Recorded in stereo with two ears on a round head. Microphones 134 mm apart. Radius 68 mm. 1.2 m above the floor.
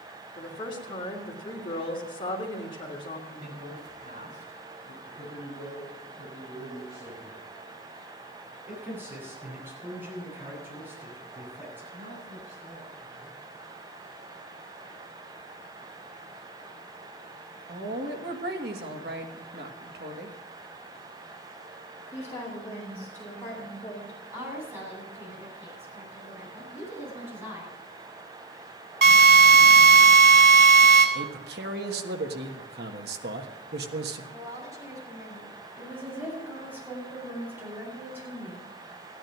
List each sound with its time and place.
0.4 s a woman speaking: 35° left (ahead or behind), 3 m
3.3 s a man speaking: 55° right (ahead or behind), 6.5 m
5.1 s a man speaking: 35° right (ahead or behind), 7 m
8.7 s a man speaking: 15° right (ahead or behind), 9 m
11.9 s a man speaking: 55° right (ahead or behind), 8 m
17.7 s a woman speaking: 75° right (ahead or behind), 2 m
22.1 s a woman speaking: 10° left (ahead or behind), 4.5 m
24.3 s a woman speaking: 15° right (ahead or behind), 8.5 m
29.0 s a drill: 85° right, 3.5 m
31.1 s a man speaking: 75° right (ahead or behind), 1.4 m
34.3 s a woman speaking: 25° right (ahead or behind), 6 m
35.8 s a woman speaking: 10° right (ahead or behind), 9.5 m